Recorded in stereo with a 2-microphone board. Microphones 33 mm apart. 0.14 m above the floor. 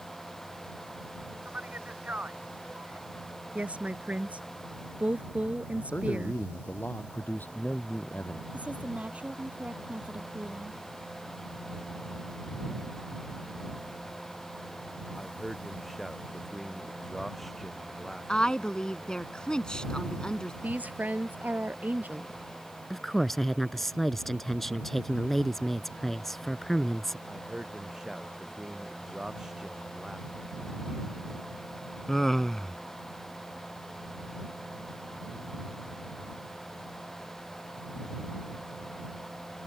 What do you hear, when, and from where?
1.4 s a man speaking: 50° right (ahead or behind)
3.5 s a woman speaking: 45° right (ahead or behind)
5.9 s a man speaking: 65° left (ahead or behind)
8.5 s a woman speaking: 40° right (ahead or behind)
15.2 s a man speaking: centre (ahead or behind)
18.3 s a woman speaking: 25° left (ahead or behind)
20.6 s a woman speaking: 55° right (ahead or behind)
22.9 s a woman speaking: 5° left (ahead or behind)
27.3 s a man speaking: 20° right (ahead or behind)
32.1 s laughter: 10° left (ahead or behind)